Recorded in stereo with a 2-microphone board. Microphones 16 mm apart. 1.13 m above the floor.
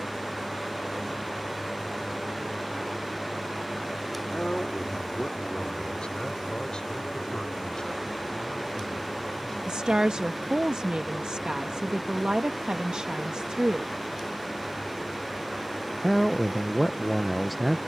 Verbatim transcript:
The stars are holes made in the sky so that the light of heaven shines through. How are the wet wilds have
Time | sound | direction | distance
4.3 | a man speaking | 75° left (ahead or behind) | ?
9.7 | a woman speaking | 85° right | ?
16.0 | a man speaking | 5° left (ahead or behind) | ?